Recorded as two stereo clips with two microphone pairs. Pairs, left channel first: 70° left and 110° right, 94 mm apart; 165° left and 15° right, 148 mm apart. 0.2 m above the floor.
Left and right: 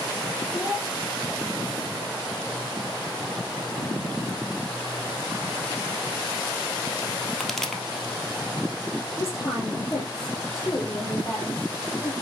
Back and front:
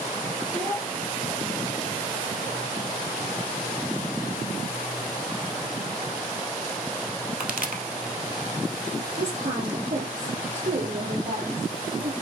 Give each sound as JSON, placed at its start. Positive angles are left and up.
{"t": 0.5, "sound": "a child speaking", "azimuth_deg": 25, "distance_m": 1.8}
{"t": 7.4, "sound": "a pop", "azimuth_deg": -20, "distance_m": 1.5}
{"t": 9.2, "sound": "a woman speaking", "azimuth_deg": 15, "distance_m": 5.0}